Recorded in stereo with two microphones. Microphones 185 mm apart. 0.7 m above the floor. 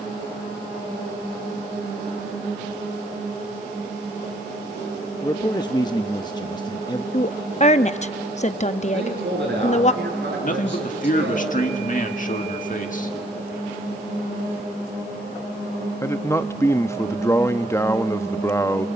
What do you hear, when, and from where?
5.2 s a man speaking: 25° left (ahead or behind), 0.7 m
7.1 s a woman speaking: 40° left (ahead or behind), 0.7 m
8.9 s a man speaking: 80° right, 9.5 m
10.4 s a man speaking: 45° left (ahead or behind), 1.5 m
16.0 s a man speaking: 15° left (ahead or behind), 0.5 m